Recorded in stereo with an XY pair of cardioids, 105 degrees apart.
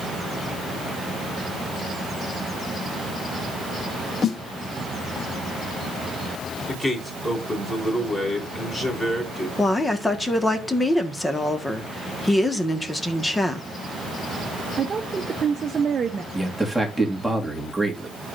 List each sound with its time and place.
4.2 s a snare drum: 50° left, 1.1 m
6.7 s a man speaking: 30° left, 4 m
9.6 s a woman speaking: 20° left, 1.5 m
14.8 s a woman speaking: 35° right, 0.8 m
16.3 s a man speaking: straight ahead, 2 m